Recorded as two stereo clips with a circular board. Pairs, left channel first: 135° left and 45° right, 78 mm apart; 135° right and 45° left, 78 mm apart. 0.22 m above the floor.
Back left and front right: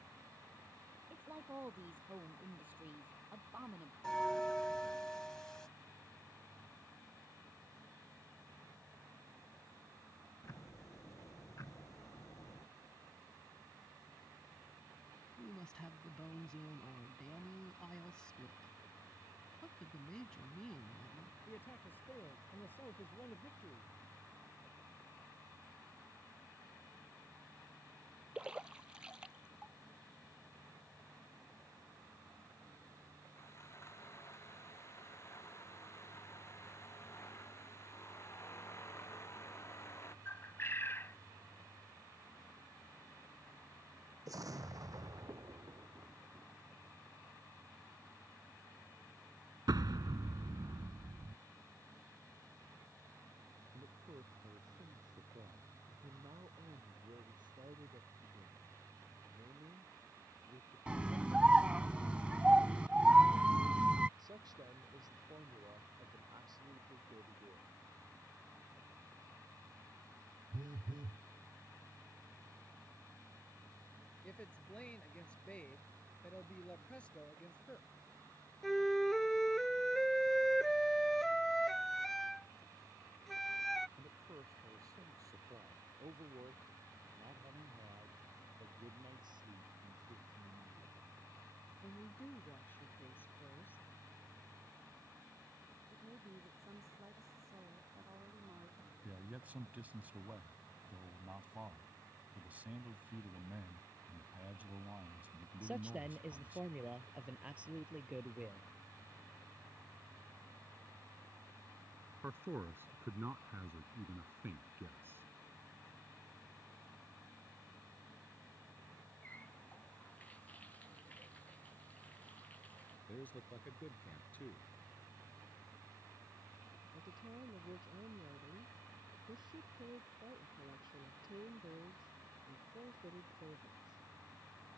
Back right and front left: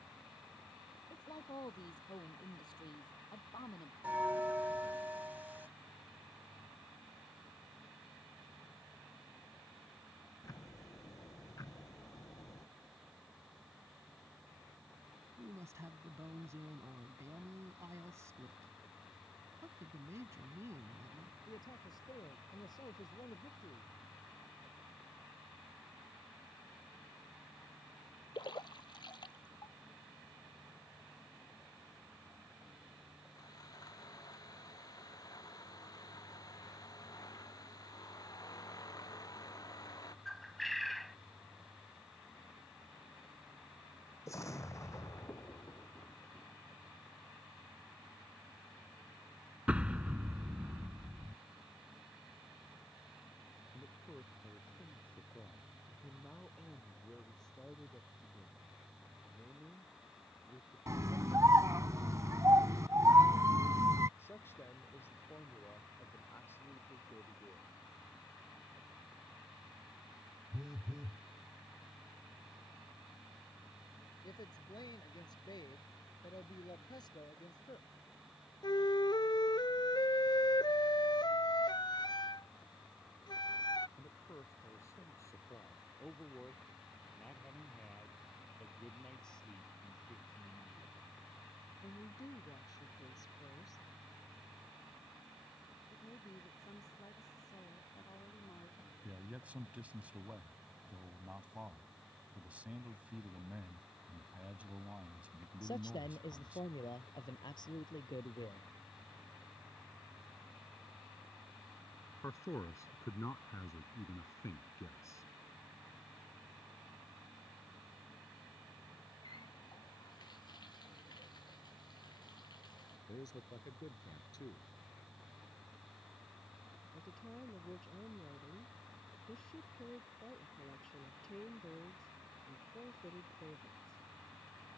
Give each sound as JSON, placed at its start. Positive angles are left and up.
{"t": 1.1, "sound": "a woman speaking", "azimuth_deg": -110}
{"t": 4.0, "sound": "a bell", "azimuth_deg": 65}
{"t": 10.4, "sound": "ticking", "azimuth_deg": -175}
{"t": 15.4, "sound": "a woman speaking", "azimuth_deg": 60}
{"t": 21.5, "sound": "a man speaking", "azimuth_deg": -160}
{"t": 28.4, "sound": "a splash", "azimuth_deg": -125}
{"t": 33.4, "sound": "sawing", "azimuth_deg": -170}
{"t": 40.2, "sound": "a bird", "azimuth_deg": 135}
{"t": 44.3, "sound": "an explosion", "azimuth_deg": -85}
{"t": 49.7, "sound": "an explosion", "azimuth_deg": -25}
{"t": 53.7, "sound": "a man speaking", "azimuth_deg": -60}
{"t": 55.9, "sound": "a man speaking", "azimuth_deg": -50}
{"t": 60.9, "sound": "a scream", "azimuth_deg": 25}
{"t": 64.2, "sound": "a man speaking", "azimuth_deg": -75}
{"t": 70.5, "sound": "a phone buzzing", "azimuth_deg": -35}
{"t": 74.2, "sound": "a woman speaking", "azimuth_deg": -150}
{"t": 78.6, "sound": "a flute", "azimuth_deg": -140}
{"t": 84.0, "sound": "a man speaking", "azimuth_deg": -85}
{"t": 86.0, "sound": "a man speaking", "azimuth_deg": -55}
{"t": 91.8, "sound": "a woman speaking", "azimuth_deg": -165}
{"t": 95.9, "sound": "a woman speaking", "azimuth_deg": -95}
{"t": 99.0, "sound": "a man speaking", "azimuth_deg": -5}
{"t": 105.6, "sound": "a man speaking", "azimuth_deg": -120}
{"t": 112.2, "sound": "a man speaking", "azimuth_deg": -100}
{"t": 119.2, "sound": "a running tap", "azimuth_deg": -155}
{"t": 123.1, "sound": "a man speaking", "azimuth_deg": -160}
{"t": 126.9, "sound": "a woman speaking", "azimuth_deg": -55}